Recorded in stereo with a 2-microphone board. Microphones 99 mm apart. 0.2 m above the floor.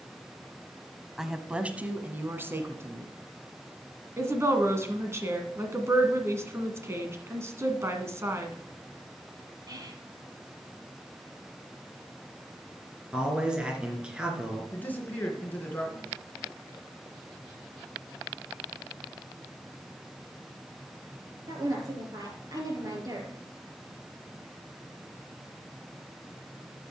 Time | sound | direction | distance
1.2 | a woman speaking | 5° right (ahead or behind) | 1.0 m
4.2 | a woman speaking | 30° right (ahead or behind) | 1.7 m
9.7 | whispering | 40° right (ahead or behind) | 1.9 m
13.1 | a man speaking | 10° right (ahead or behind) | 3 m
14.7 | a man speaking | 20° left (ahead or behind) | 3 m
21.5 | a woman speaking | 40° right (ahead or behind) | 4 m